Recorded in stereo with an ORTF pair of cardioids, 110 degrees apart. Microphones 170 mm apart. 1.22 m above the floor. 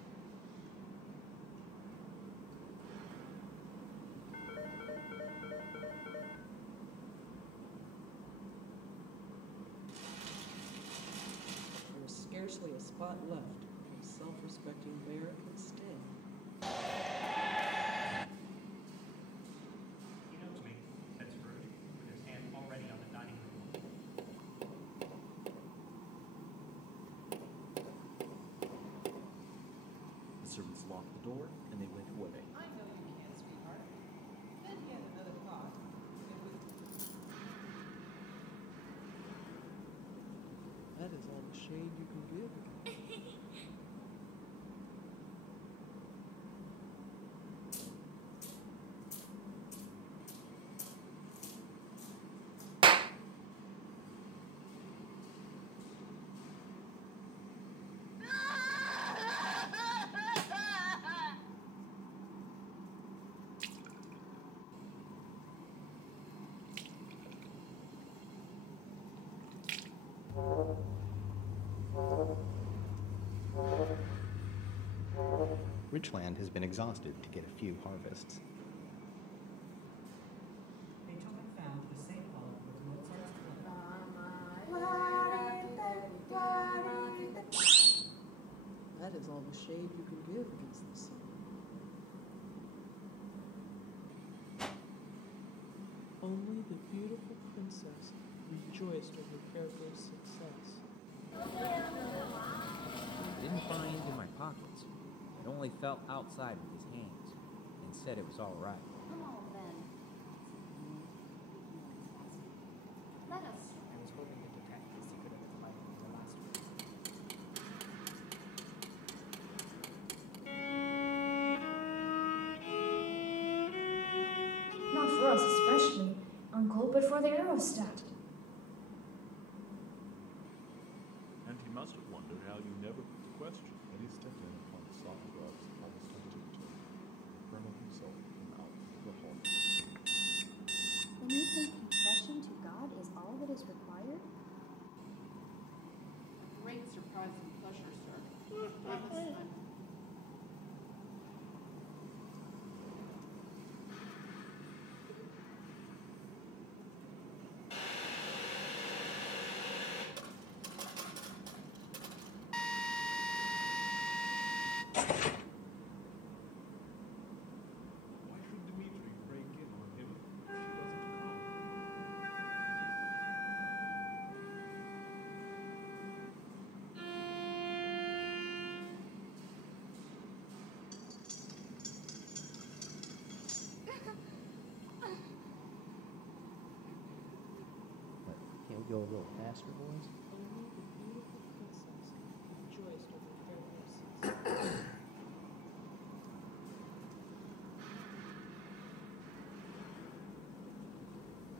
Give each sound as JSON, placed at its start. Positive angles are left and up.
{"t": 4.3, "sound": "a phone ringing", "azimuth_deg": 55, "distance_m": 1.5}
{"t": 9.9, "sound": "crumpling", "azimuth_deg": -40, "distance_m": 5.5}
{"t": 11.9, "sound": "a woman speaking", "azimuth_deg": -40, "distance_m": 2.5}
{"t": 16.6, "sound": "a shout", "azimuth_deg": 0, "distance_m": 1.1}
{"t": 20.3, "sound": "a man speaking", "azimuth_deg": 0, "distance_m": 9.0}
{"t": 23.7, "sound": "tapping", "azimuth_deg": -50, "distance_m": 2.0}
{"t": 30.4, "sound": "a man speaking", "azimuth_deg": -15, "distance_m": 1.9}
{"t": 32.5, "sound": "a woman speaking", "azimuth_deg": -25, "distance_m": 7.0}
{"t": 36.7, "sound": "a dropped coin", "azimuth_deg": 25, "distance_m": 2.0}
{"t": 40.9, "sound": "a woman speaking", "azimuth_deg": 50, "distance_m": 0.9}
{"t": 42.9, "sound": "a giggle", "azimuth_deg": -50, "distance_m": 1.4}
{"t": 47.7, "sound": "a dropped coin", "azimuth_deg": 45, "distance_m": 6.5}
{"t": 52.8, "sound": "a clap", "azimuth_deg": -30, "distance_m": 0.7}
{"t": 58.2, "sound": "crying", "azimuth_deg": -5, "distance_m": 1.8}
{"t": 60.4, "sound": "a snare drum", "azimuth_deg": -65, "distance_m": 0.8}
{"t": 63.6, "sound": "a splash", "azimuth_deg": -60, "distance_m": 0.6}
{"t": 70.3, "sound": "an alarm", "azimuth_deg": 70, "distance_m": 0.8}
{"t": 75.9, "sound": "a man speaking", "azimuth_deg": 40, "distance_m": 0.9}
{"t": 81.1, "sound": "a man speaking", "azimuth_deg": -55, "distance_m": 7.0}
{"t": 83.7, "sound": "singing", "azimuth_deg": 20, "distance_m": 1.4}
{"t": 87.5, "sound": "a siren", "azimuth_deg": -45, "distance_m": 5.0}
{"t": 89.0, "sound": "a woman speaking", "azimuth_deg": 20, "distance_m": 1.9}
{"t": 94.6, "sound": "a whoosh", "azimuth_deg": 5, "distance_m": 0.8}
{"t": 96.2, "sound": "a woman speaking", "azimuth_deg": 45, "distance_m": 1.1}
{"t": 101.3, "sound": "a sneeze", "azimuth_deg": 30, "distance_m": 1.7}
{"t": 103.2, "sound": "a man speaking", "azimuth_deg": 30, "distance_m": 0.5}
{"t": 109.1, "sound": "a woman speaking", "azimuth_deg": 10, "distance_m": 3.0}
{"t": 113.9, "sound": "a man speaking", "azimuth_deg": 70, "distance_m": 1.4}
{"t": 116.5, "sound": "ticking", "azimuth_deg": -35, "distance_m": 2.0}
{"t": 120.5, "sound": "a violin", "azimuth_deg": 50, "distance_m": 0.9}
{"t": 124.9, "sound": "a woman speaking", "azimuth_deg": -15, "distance_m": 7.0}
{"t": 131.4, "sound": "a man speaking", "azimuth_deg": -15, "distance_m": 1.2}
{"t": 133.9, "sound": "a man speaking", "azimuth_deg": -40, "distance_m": 1.5}
{"t": 139.4, "sound": "an alarm clock", "azimuth_deg": -5, "distance_m": 0.8}
{"t": 141.2, "sound": "a woman speaking", "azimuth_deg": 25, "distance_m": 2.5}
{"t": 146.4, "sound": "a woman speaking", "azimuth_deg": 50, "distance_m": 3.5}
{"t": 148.5, "sound": "laughter", "azimuth_deg": 15, "distance_m": 1.2}
{"t": 155.1, "sound": "a cowbell", "azimuth_deg": -70, "distance_m": 3.0}
{"t": 157.7, "sound": "boiling", "azimuth_deg": 40, "distance_m": 7.5}
{"t": 160.2, "sound": "a dropped coin", "azimuth_deg": -25, "distance_m": 8.5}
{"t": 162.5, "sound": "a drill", "azimuth_deg": 5, "distance_m": 1.1}
{"t": 164.9, "sound": "tearing paper", "azimuth_deg": 50, "distance_m": 0.7}
{"t": 168.3, "sound": "a man speaking", "azimuth_deg": 50, "distance_m": 1.7}
{"t": 170.5, "sound": "a flute", "azimuth_deg": 15, "distance_m": 1.2}
{"t": 176.9, "sound": "a violin", "azimuth_deg": -5, "distance_m": 6.5}
{"t": 180.9, "sound": "cutlery clinking", "azimuth_deg": 5, "distance_m": 4.0}
{"t": 183.9, "sound": "a gasp", "azimuth_deg": -55, "distance_m": 1.0}
{"t": 188.3, "sound": "a man speaking", "azimuth_deg": -50, "distance_m": 0.6}
{"t": 190.3, "sound": "a woman speaking", "azimuth_deg": 40, "distance_m": 1.8}
{"t": 194.2, "sound": "throat clearing", "azimuth_deg": 55, "distance_m": 1.8}